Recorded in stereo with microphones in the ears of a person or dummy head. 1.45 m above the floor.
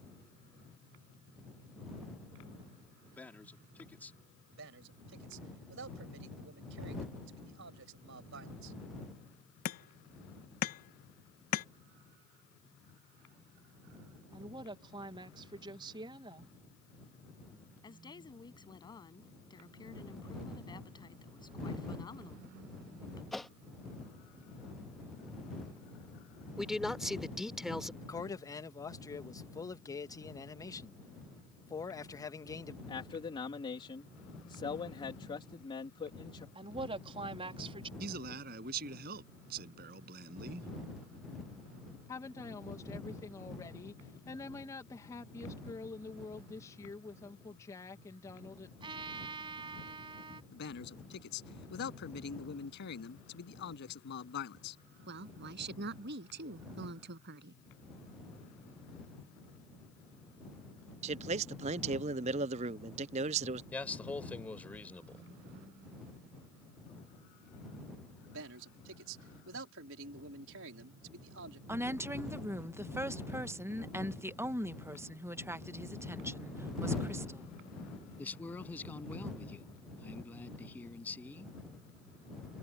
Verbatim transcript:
Banners of pickets. Banners of pickets, without permitting the women carrying them to be the objects of mob violence. And what a climax for Josiana. As days and weeks went on, there appeared an improvement of appetite that was quite phenomenal. We do not see the details. The court of Anne of Austria was full of gaiety and animation. For after having gained a... After the nomination, Selwyn had trusted men put in charge. And what a climax for... He's a lad I wish you to help, said Beryl blandly. Haven't I almost everything already? And am I not the happiest girl in the world this year with Uncle Jack and Donald and... Banners of pickets, without permitting the women carrying them to be the objects of mob violence. Well, why should not we, too, belong to a party? She had placed the pine table in the middle of the room, and Dick noticed that it was... Yes, the whole thing was reasonable. Banners of pickets, without permitting the women carrying them to be the object... On entering the room, the first person, and the only person who attracted his attention, was Crystal. This world has gone well with you. I am glad to hear and see.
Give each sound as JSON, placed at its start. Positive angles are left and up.
{"t": 3.1, "sound": "a man speaking", "side_deg": 10}
{"t": 4.5, "sound": "a man speaking", "side_deg": -70}
{"t": 9.7, "sound": "hammering", "side_deg": 50}
{"t": 14.3, "sound": "a woman speaking", "side_deg": -25}
{"t": 17.8, "sound": "a woman speaking", "side_deg": 25}
{"t": 23.3, "sound": "a whoosh", "side_deg": 0}
{"t": 26.6, "sound": "a man speaking", "side_deg": 0}
{"t": 28.0, "sound": "a man speaking", "side_deg": 20}
{"t": 32.9, "sound": "a man speaking", "side_deg": 30}
{"t": 36.5, "sound": "a woman speaking", "side_deg": -30}
{"t": 38.0, "sound": "a man speaking", "side_deg": -55}
{"t": 42.1, "sound": "a woman speaking", "side_deg": 15}
{"t": 48.8, "sound": "a trumpet", "side_deg": -30}
{"t": 50.5, "sound": "a man speaking", "side_deg": 65}
{"t": 55.1, "sound": "a woman speaking", "side_deg": -60}
{"t": 61.0, "sound": "a man speaking", "side_deg": -35}
{"t": 63.7, "sound": "a man speaking", "side_deg": 10}
{"t": 68.3, "sound": "a man speaking", "side_deg": -75}
{"t": 71.7, "sound": "a woman speaking", "side_deg": -10}
{"t": 78.2, "sound": "a man speaking", "side_deg": 10}